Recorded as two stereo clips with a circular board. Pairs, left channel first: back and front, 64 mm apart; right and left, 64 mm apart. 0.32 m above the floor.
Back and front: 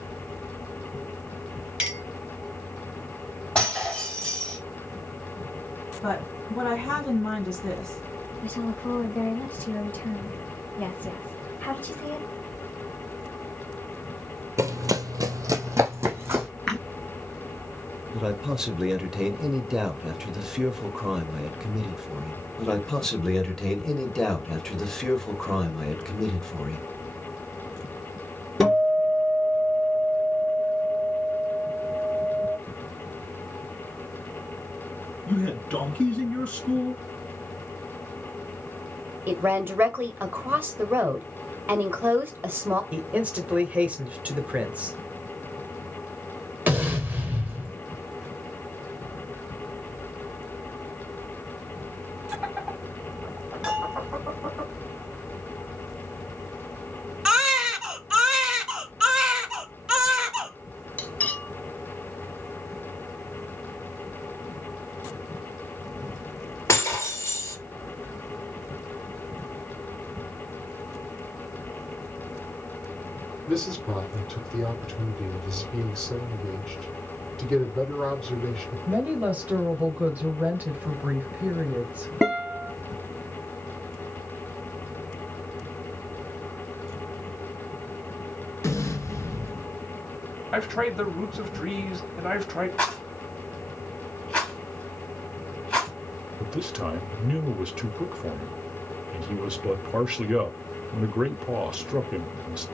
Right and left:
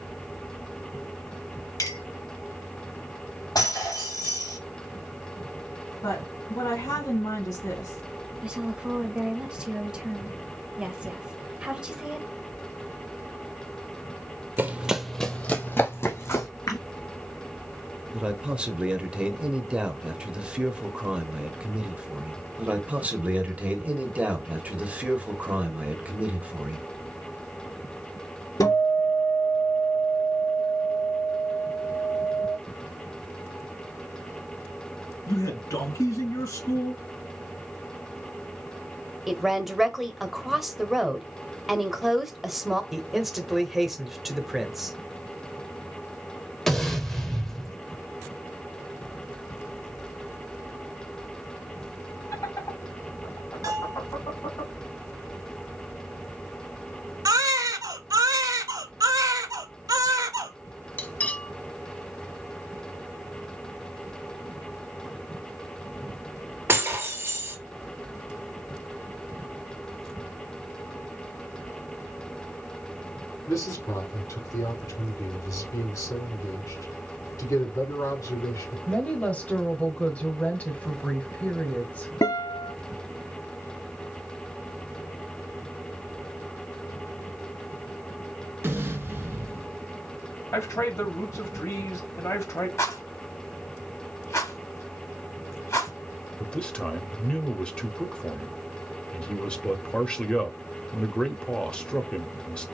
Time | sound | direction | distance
1.8 | a clink | 75° right | 2.5 m
3.5 | breaking glass | 100° right | 3 m
6.0 | a woman speaking | 110° right | 3 m
8.4 | a woman speaking | 150° left | 1.2 m
14.6 | running footsteps | 35° left | 0.6 m
16.7 | crushing | 100° right | 1.8 m
18.1 | a man speaking | 65° left | 0.9 m
22.6 | a man speaking | 110° left | 1.3 m
28.6 | a guitar | 90° right | 2.5 m
35.3 | a man speaking | 110° right | 3 m
39.3 | a woman speaking | 5° left | 0.9 m
42.9 | a man speaking | 10° left | 0.9 m
46.7 | an explosion | 15° right | 1.0 m
52.3 | laughter | 75° right | 2.5 m
53.6 | a bell | 75° left | 1.4 m
57.2 | a baby crying | 80° left | 1.0 m
61.0 | cutlery clinking | 140° right | 0.5 m
66.7 | breaking glass | 140° left | 1.5 m
73.5 | a man speaking | 95° right | 3 m
78.9 | a woman speaking | 40° right | 1.4 m
82.2 | a guitar | 80° right | 0.9 m
88.6 | an explosion | 140° left | 1.0 m
90.5 | a man speaking | 95° right | 1.3 m
92.8 | a rattle | 110° right | 2.5 m
96.4 | a man speaking | 50° right | 0.9 m